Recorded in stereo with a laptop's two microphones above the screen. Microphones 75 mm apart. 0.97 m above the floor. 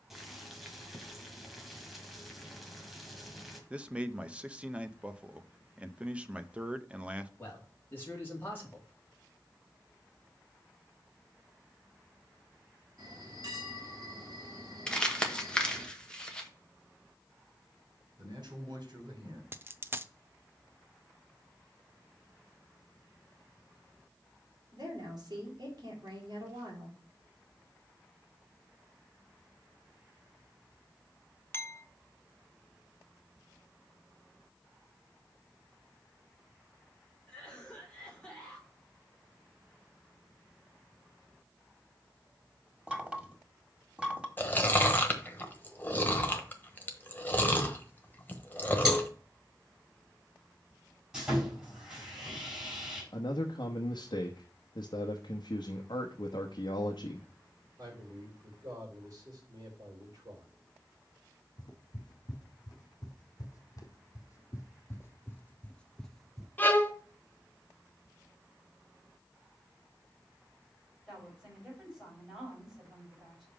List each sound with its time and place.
0.1 s boiling: centre (ahead or behind), 1.5 m
3.7 s a man speaking: 15° right (ahead or behind), 0.6 m
7.4 s a man speaking: 25° left (ahead or behind), 2.5 m
13.0 s a bell: 50° right (ahead or behind), 3.5 m
14.9 s crumpling: 10° left (ahead or behind), 1.1 m
18.2 s a man speaking: 70° right (ahead or behind), 3.5 m
19.5 s a dropped coin: 30° right (ahead or behind), 0.6 m
24.7 s a woman speaking: 60° right (ahead or behind), 3.5 m
31.5 s a clink: 30° left (ahead or behind), 0.6 m
37.3 s a cough: 15° left (ahead or behind), 3 m
42.9 s knocking: 15° right (ahead or behind), 1.6 m
44.4 s chewing: 25° left (ahead or behind), 1.1 m
48.9 s a cowbell: centre (ahead or behind), 1.8 m
51.1 s sawing: 10° right (ahead or behind), 5 m
53.1 s a man speaking: 75° left (ahead or behind), 0.9 m
57.8 s a man speaking: 50° right (ahead or behind), 4 m
61.6 s footsteps: 60° left (ahead or behind), 2.5 m; by 66.5 s 5° right (ahead or behind), 1.0 m
66.6 s a violin: 25° left (ahead or behind), 0.8 m
71.1 s a woman speaking: 10° right (ahead or behind), 5 m